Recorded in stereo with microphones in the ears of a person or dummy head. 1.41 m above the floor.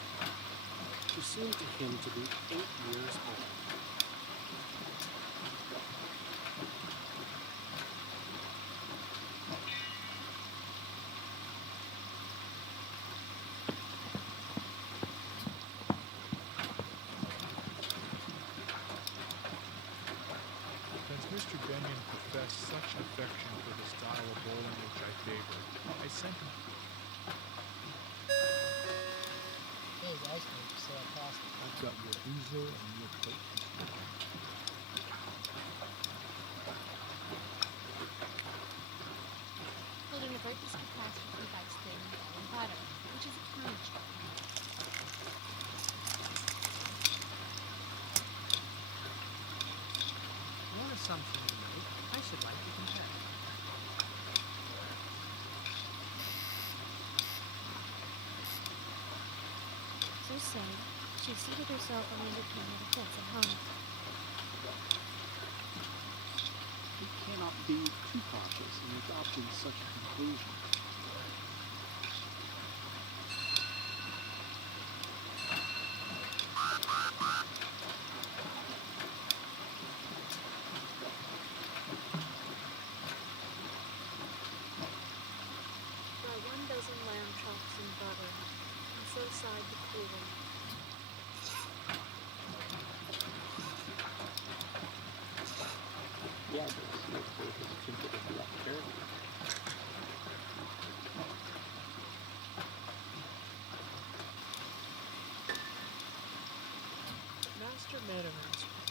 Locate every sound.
1.1 s a man speaking: 30° right (ahead or behind)
9.7 s a bell: 30° left (ahead or behind)
13.7 s running footsteps: 5° left (ahead or behind); by 18.3 s 45° left (ahead or behind)
21.1 s a man speaking: 60° right (ahead or behind)
28.3 s a ringtone: 60° right (ahead or behind)
30.0 s a man speaking: 20° left (ahead or behind)
31.6 s a man speaking: 50° right (ahead or behind)
38.4 s a finger snap: 20° right (ahead or behind)
40.1 s a woman speaking: 30° right (ahead or behind)
44.4 s crushing: 65° right (ahead or behind)
50.7 s a man speaking: 75° left (ahead or behind)
56.2 s a doorbell: 15° left (ahead or behind)
60.2 s a woman speaking: 60° right (ahead or behind)
67.0 s a man speaking: 75° right (ahead or behind)
73.3 s a bell: centre (ahead or behind)
76.6 s an alarm: 75° right (ahead or behind)
82.1 s a snare drum: 15° left (ahead or behind)
86.2 s a woman speaking: 45° right (ahead or behind)
91.3 s a zipper: 90° right
96.5 s a man speaking: 25° left (ahead or behind)
99.5 s a camera shutter: 60° right (ahead or behind)
105.5 s a piano: 60° right (ahead or behind)
107.6 s a woman speaking: 35° right (ahead or behind)